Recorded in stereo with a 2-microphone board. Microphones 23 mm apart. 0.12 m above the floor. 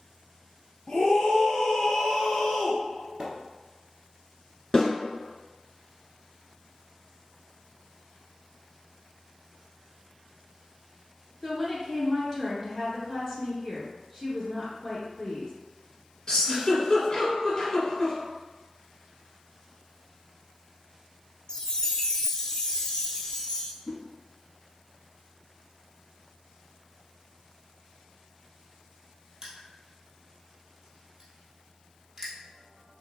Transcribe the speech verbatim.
So when it came my turn to have the class meet here, she was not quite pleased.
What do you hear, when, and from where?
0.9 s a scream: 35° left (ahead or behind), 1.2 m
3.2 s a splash: 45° right (ahead or behind), 1.3 m
4.7 s a snare drum: 25° left (ahead or behind), 1.2 m
11.4 s a woman speaking: 15° right (ahead or behind), 1.9 m
16.3 s a giggle: 30° left (ahead or behind), 1.4 m
21.5 s a chime: 35° left (ahead or behind), 0.5 m
23.9 s a whoosh: 20° right (ahead or behind), 1.6 m
29.4 s crushing: 25° right (ahead or behind), 1.0 m